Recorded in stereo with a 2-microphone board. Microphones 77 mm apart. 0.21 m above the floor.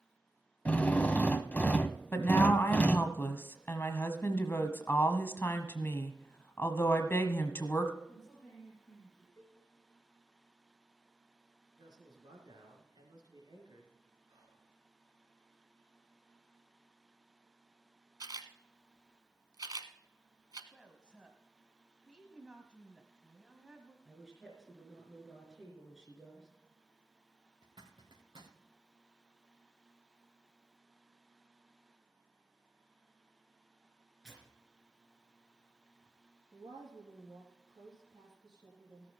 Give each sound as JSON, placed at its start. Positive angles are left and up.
{"t": 0.7, "sound": "a drill", "side_deg": 20, "distance_m": 0.6}
{"t": 2.1, "sound": "a woman speaking", "side_deg": 30, "distance_m": 1.2}
{"t": 8.1, "sound": "a woman speaking", "side_deg": 15, "distance_m": 5.0}
{"t": 9.4, "sound": "a cowbell", "side_deg": 40, "distance_m": 0.9}
{"t": 11.8, "sound": "a man speaking", "side_deg": -65, "distance_m": 3.0}
{"t": 14.3, "sound": "whispering", "side_deg": -55, "distance_m": 2.5}
{"t": 18.2, "sound": "a camera shutter", "side_deg": -55, "distance_m": 0.9}
{"t": 20.7, "sound": "a woman speaking", "side_deg": -10, "distance_m": 1.1}
{"t": 24.1, "sound": "a woman speaking", "side_deg": 0, "distance_m": 3.5}
{"t": 27.6, "sound": "a zipper", "side_deg": -80, "distance_m": 3.5}
{"t": 34.2, "sound": "tearing paper", "side_deg": 0, "distance_m": 3.5}
{"t": 36.5, "sound": "a woman speaking", "side_deg": -65, "distance_m": 4.0}